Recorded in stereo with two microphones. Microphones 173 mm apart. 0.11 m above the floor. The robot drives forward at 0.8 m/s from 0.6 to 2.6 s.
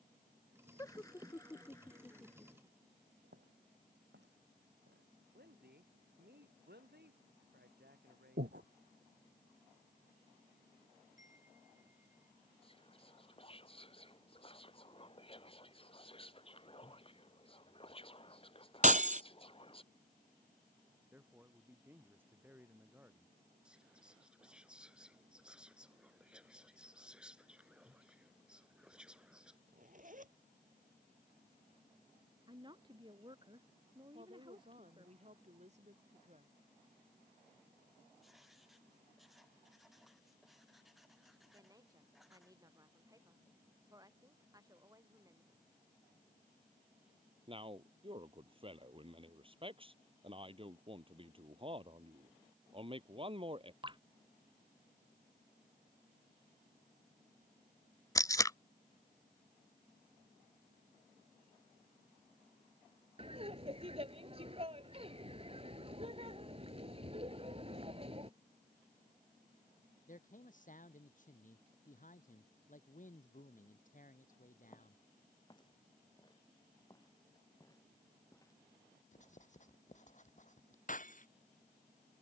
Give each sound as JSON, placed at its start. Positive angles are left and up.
{"t": 0.8, "sound": "laughter", "side_deg": 20}
{"t": 3.2, "sound": "footsteps", "side_deg": -85}
{"t": 5.3, "sound": "a man speaking", "side_deg": -70}
{"t": 8.4, "sound": "breathing", "side_deg": -70}
{"t": 11.2, "sound": "a chime", "side_deg": 45}
{"t": 12.6, "sound": "whispering", "side_deg": 30}
{"t": 18.8, "sound": "breaking glass", "side_deg": -45}
{"t": 21.1, "sound": "a man speaking", "side_deg": -10}
{"t": 23.6, "sound": "whispering", "side_deg": -5}
{"t": 29.7, "sound": "a zipper", "side_deg": -50}
{"t": 32.5, "sound": "a woman speaking", "side_deg": -25}
{"t": 34.1, "sound": "a woman speaking", "side_deg": -40}
{"t": 38.2, "sound": "writing", "side_deg": 0}
{"t": 41.5, "sound": "a woman speaking", "side_deg": -20}
{"t": 47.5, "sound": "a man speaking", "side_deg": -30}
{"t": 53.8, "sound": "dripping", "side_deg": -30}
{"t": 58.1, "sound": "tape being pulled", "side_deg": 20}
{"t": 63.2, "sound": "laughter", "side_deg": -35}
{"t": 70.1, "sound": "a man speaking", "side_deg": 50}
{"t": 74.6, "sound": "footsteps", "side_deg": 30}
{"t": 79.1, "sound": "writing", "side_deg": 45}
{"t": 80.9, "sound": "breaking glass", "side_deg": 50}